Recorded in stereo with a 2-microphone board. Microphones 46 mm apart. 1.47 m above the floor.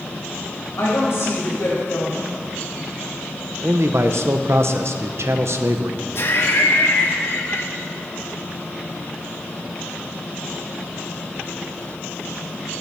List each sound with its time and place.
0.8 s a woman speaking: 70° left (ahead or behind), 6 m
3.6 s a man speaking: 65° right (ahead or behind), 0.9 m
6.2 s laughter: 55° left (ahead or behind), 1.6 m